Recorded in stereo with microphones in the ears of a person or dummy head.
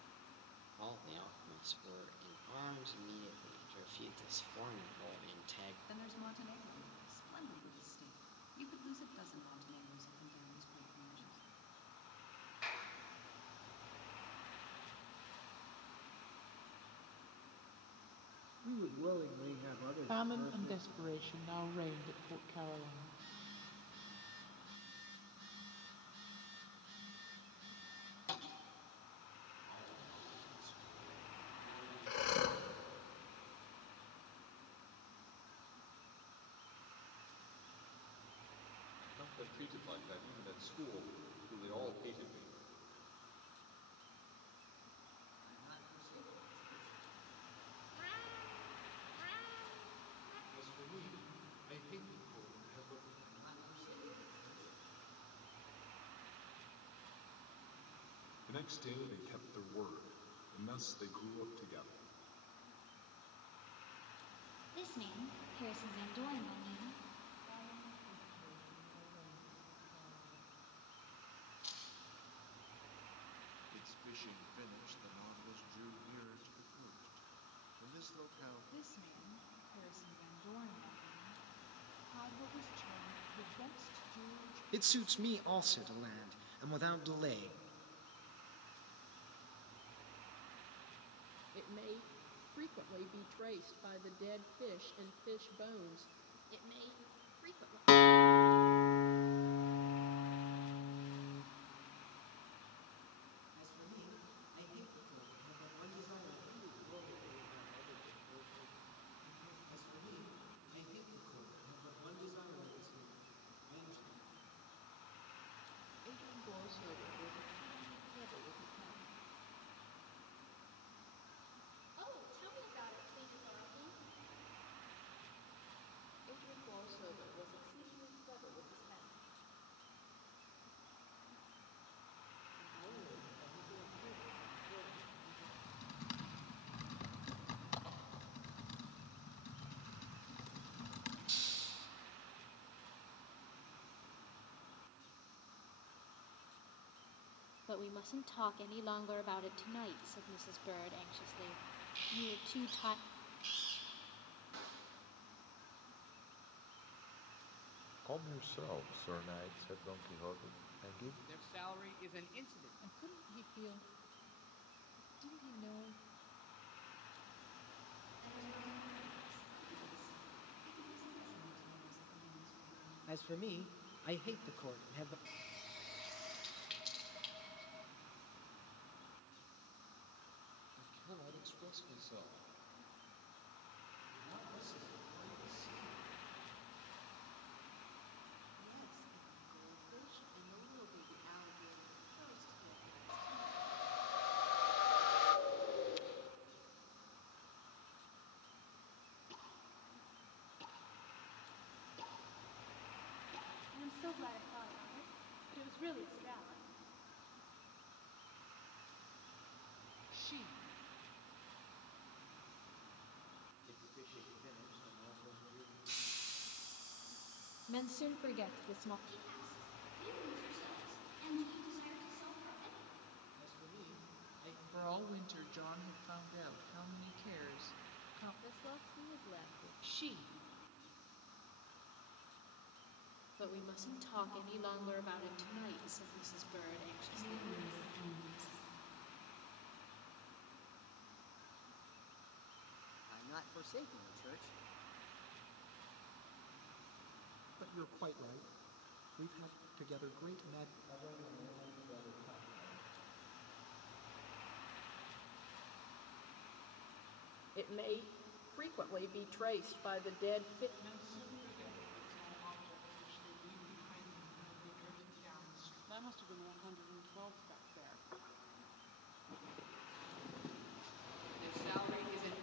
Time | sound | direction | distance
0.8 | a man speaking | 35° right (ahead or behind) | 1.2 m
5.9 | a woman speaking | 65° left (ahead or behind) | 2.5 m
12.6 | a clap | 10° right (ahead or behind) | 5 m
18.6 | a man speaking | 55° right (ahead or behind) | 0.8 m
20.1 | a woman speaking | 25° right (ahead or behind) | 1.0 m
23.0 | a phone buzzing | 60° right (ahead or behind) | 3 m
28.3 | a thud | 15° left (ahead or behind) | 2 m
29.6 | a man speaking | 85° right | 5.5 m
32.1 | breathing | 55° left (ahead or behind) | 2.0 m
39.0 | a man speaking | 25° right (ahead or behind) | 3 m
45.4 | a man speaking | 75° right (ahead or behind) | 3 m
47.9 | a cat meowing | 50° left (ahead or behind) | 2.5 m
50.5 | a man speaking | centre (ahead or behind) | 5 m
53.2 | a man speaking | 90° right | 8 m
58.5 | a man speaking | 70° left (ahead or behind) | 1.6 m
64.8 | a woman speaking | 30° left (ahead or behind) | 2.5 m
67.5 | a woman speaking | 20° right (ahead or behind) | 6.5 m
71.6 | a camera shutter | 10° right (ahead or behind) | 7.5 m
73.7 | a man speaking | 80° right | 0.9 m
78.7 | a woman speaking | 80° left | 1.4 m
84.7 | a man speaking | 55° right (ahead or behind) | 0.5 m
91.5 | a woman speaking | 45° right (ahead or behind) | 0.6 m
96.5 | a woman speaking | 60° right (ahead or behind) | 1.8 m
97.9 | a guitar | 65° left (ahead or behind) | 0.6 m
103.5 | a man speaking | 75° right (ahead or behind) | 3 m
106.5 | a man speaking | 50° right (ahead or behind) | 3.5 m
109.7 | a man speaking | 80° right | 4 m
116.0 | a woman speaking | 10° left (ahead or behind) | 2.0 m
122.0 | a woman speaking | 45° right (ahead or behind) | 3.5 m
126.3 | a woman speaking | 15° left (ahead or behind) | 3.5 m
132.6 | a woman speaking | 40° left (ahead or behind) | 3 m
135.4 | typing on a keyboard | 40° left (ahead or behind) | 3.5 m
141.3 | a hiss | 55° right (ahead or behind) | 0.7 m
147.7 | a woman speaking | 25° left (ahead or behind) | 0.6 m
151.9 | a bird | 75° right (ahead or behind) | 3 m
154.5 | a gunshot | 55° right (ahead or behind) | 1.0 m
158.1 | a man speaking | 15° left (ahead or behind) | 0.8 m
161.3 | a man speaking | 5° left (ahead or behind) | 0.9 m
162.8 | a woman speaking | 30° left (ahead or behind) | 0.8 m
168.2 | a woman speaking | 70° right (ahead or behind) | 8 m
173.1 | a man speaking | 15° left (ahead or behind) | 0.9 m
175.2 | a running tap | 5° right (ahead or behind) | 2 m
180.8 | a man speaking | 50° right (ahead or behind) | 1.9 m
184.1 | a man speaking | 40° right (ahead or behind) | 9.5 m
188.6 | a woman speaking | 80° right | 1.7 m
193.1 | a whoosh | 50° left (ahead or behind) | 0.9 m
199.3 | a pop | 15° right (ahead or behind) | 9 m
203.7 | a woman speaking | 10° right (ahead or behind) | 2.5 m
210.1 | a woman speaking | 20° right (ahead or behind) | 1.8 m
213.7 | a man speaking | 10° right (ahead or behind) | 4 m
215.9 | a hiss | 60° right (ahead or behind) | 5.5 m
217.7 | a woman speaking | 75° left (ahead or behind) | 0.8 m
219.1 | a woman speaking | 50° right (ahead or behind) | 10 m
223.4 | a man speaking | 35° right (ahead or behind) | 4.5 m
224.7 | a woman speaking | 65° right (ahead or behind) | 0.9 m
228.4 | a woman speaking | 30° left (ahead or behind) | 0.8 m
229.8 | a woman speaking | 30° right (ahead or behind) | 0.9 m
233.4 | a woman speaking | 80° left | 2 m
237.0 | a woman speaking | 15° left (ahead or behind) | 6.5 m
243.1 | a man speaking | 70° left (ahead or behind) | 0.8 m
247.6 | a man speaking | 80° right | 0.6 m
250.8 | a man speaking | 15° right (ahead or behind) | 7.5 m
257.6 | a woman speaking | 20° left (ahead or behind) | 0.8 m
260.8 | a woman speaking | 5° right (ahead or behind) | 9 m
265.9 | a woman speaking | 20° right (ahead or behind) | 0.7 m
268.1 | footsteps | 10° right (ahead or behind) | 6.5 m
271.4 | a man speaking | 80° right | 4 m